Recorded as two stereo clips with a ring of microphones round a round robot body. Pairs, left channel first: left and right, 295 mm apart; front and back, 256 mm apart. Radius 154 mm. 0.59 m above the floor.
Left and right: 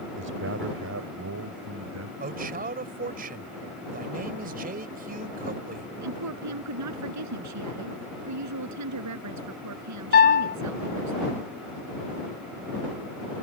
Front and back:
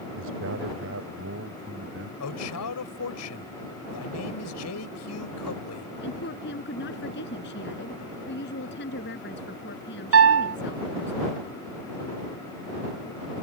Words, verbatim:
O child of fortune, thy name is J Q Copley. And poor Pam could not forget him, she added, her usual tender reverence for poor Pam showing itself in her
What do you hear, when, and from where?
0.2 s a man speaking: 140° right; by 2.1 s 130° right
2.2 s a man speaking: 30° right
6.0 s a woman speaking: 55° right
10.1 s a piano: 150° left